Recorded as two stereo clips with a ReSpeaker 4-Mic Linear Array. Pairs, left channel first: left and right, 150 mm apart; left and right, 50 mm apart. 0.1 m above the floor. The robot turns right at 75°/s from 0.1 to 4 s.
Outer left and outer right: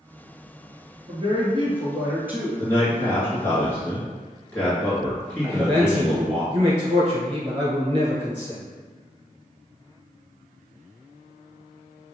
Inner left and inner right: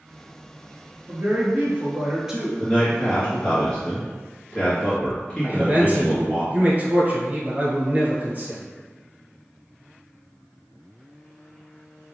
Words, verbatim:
A very beautiful letter, too. The night passed without incident. Dad Butler, I keeping have a answered vigilant you. watch. You may torture me, but I will never consent.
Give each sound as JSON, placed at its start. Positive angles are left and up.
{"t": 1.1, "sound": "a man speaking", "azimuth_deg": -110, "distance_m": 1.5}
{"t": 2.6, "sound": "a man speaking", "side_deg": 15, "distance_m": 1.7}
{"t": 5.4, "sound": "a man speaking", "side_deg": -30, "distance_m": 1.2}